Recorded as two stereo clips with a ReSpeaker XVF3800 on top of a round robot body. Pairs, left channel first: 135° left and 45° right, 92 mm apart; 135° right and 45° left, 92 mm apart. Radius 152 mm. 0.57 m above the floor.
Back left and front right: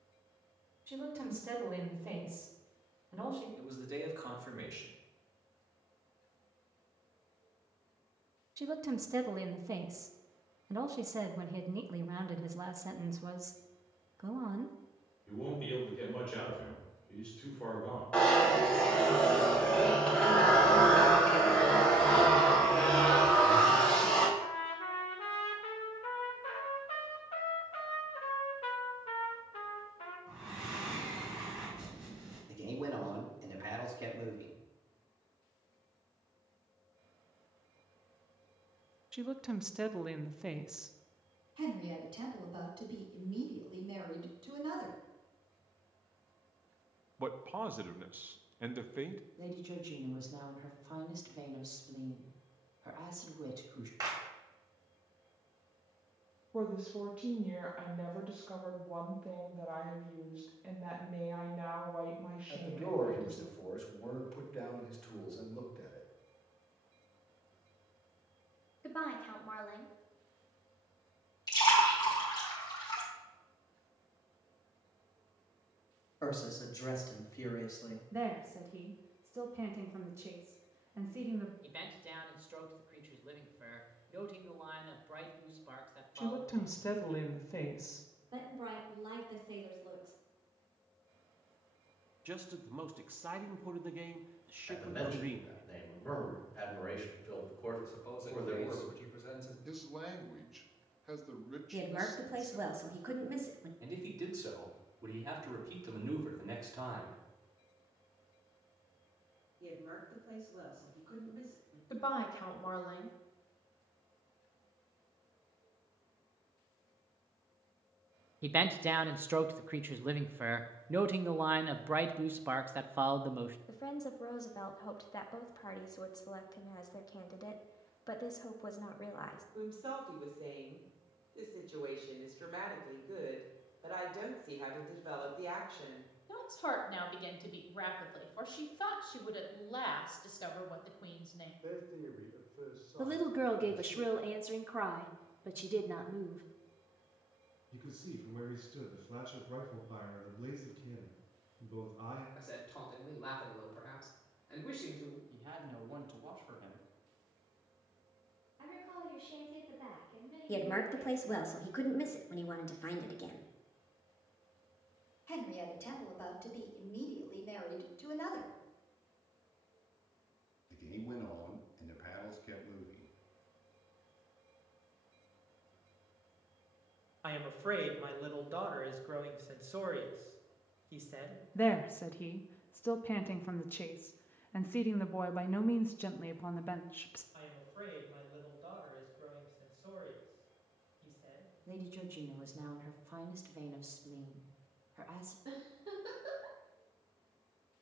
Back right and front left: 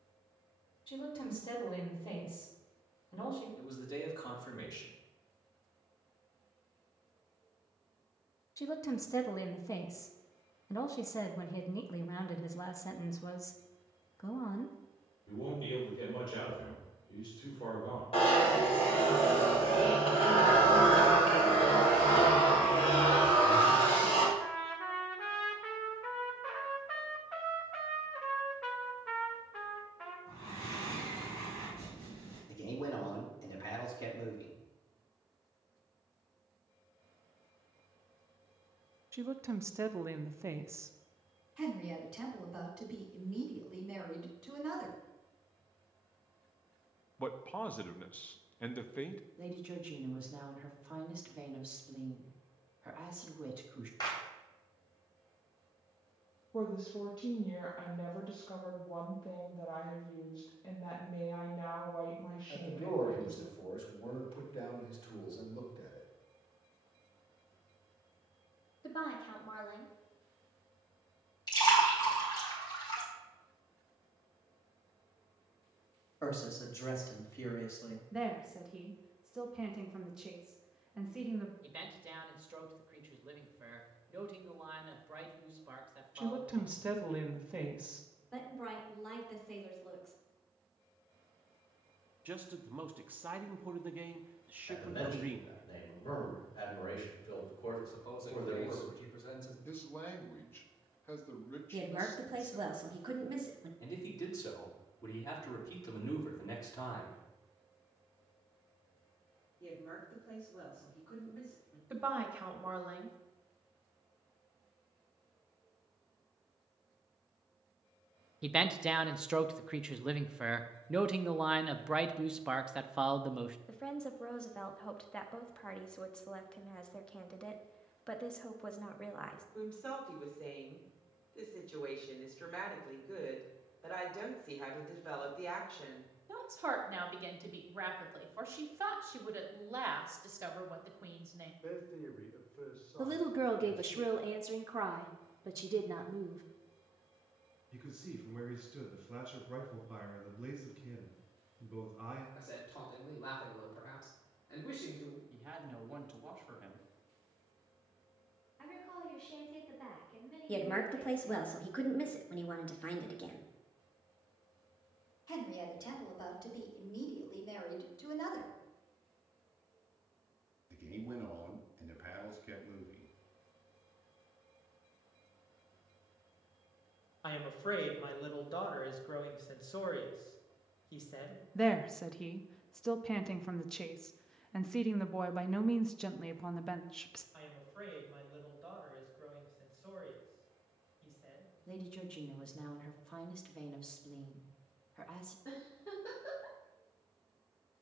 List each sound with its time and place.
0.9 s a woman speaking: 110° right, 2.5 m
3.6 s a man speaking: 95° right, 1.8 m
8.6 s a woman speaking: 90° right, 0.9 m
15.3 s a man speaking: 150° right, 2.5 m
18.1 s a zipper: 150° right, 1.5 m
24.4 s a trumpet: 145° left, 0.6 m
30.3 s breathing: 125° right, 3.5 m
32.5 s a man speaking: 90° right, 2 m
39.1 s a woman speaking: 30° left, 0.6 m
41.6 s a woman speaking: 40° right, 3 m
47.2 s a man speaking: 85° right, 0.6 m
49.4 s a woman speaking: 25° right, 1.7 m
54.0 s a clap: 95° right, 1.3 m
56.5 s a woman speaking: 120° right, 1.2 m
62.5 s a man speaking: 140° right, 2.5 m
68.8 s a woman speaking: 160° right, 1.7 m
71.5 s a splash: straight behind, 1.4 m
76.2 s a man speaking: 175° left, 1.8 m
78.1 s a woman speaking: 30° right, 1.1 m
81.6 s a man speaking: 5° right, 1.2 m
86.2 s a woman speaking: 110° left, 1.3 m
88.3 s a woman speaking: 50° right, 2.5 m
92.2 s a man speaking: 5° right, 0.6 m
94.7 s a man speaking: 145° right, 3 m
97.8 s a man speaking: 170° right, 2 m
99.7 s a man speaking: 130° right, 1.1 m
101.7 s a woman speaking: straight ahead, 1.1 m
103.8 s a man speaking: 90° right, 2 m
109.6 s a woman speaking: 75° right, 2 m
111.9 s a woman speaking: 115° left, 1.4 m
118.4 s a man speaking: 25° right, 0.6 m
123.7 s a woman speaking: 150° left, 0.9 m
129.5 s a woman speaking: 60° right, 2.5 m
136.3 s a woman speaking: 105° left, 1.2 m
141.6 s a man speaking: 60° right, 2.5 m
143.0 s a woman speaking: 10° left, 0.7 m
147.7 s a man speaking: 35° right, 3.5 m
152.3 s a man speaking: 150° right, 2.0 m
155.3 s a woman speaking: 35° right, 1.9 m
158.6 s a woman speaking: 55° right, 2.5 m
160.5 s a woman speaking: 165° left, 1.2 m
165.3 s a woman speaking: 170° right, 2 m
170.7 s a man speaking: 105° left, 1.8 m
177.2 s a woman speaking: 105° right, 1.1 m
181.6 s a woman speaking: 150° left, 0.6 m
187.3 s a woman speaking: 45° right, 3 m
191.7 s a woman speaking: 65° right, 1.1 m
195.4 s a giggle: 70° right, 2 m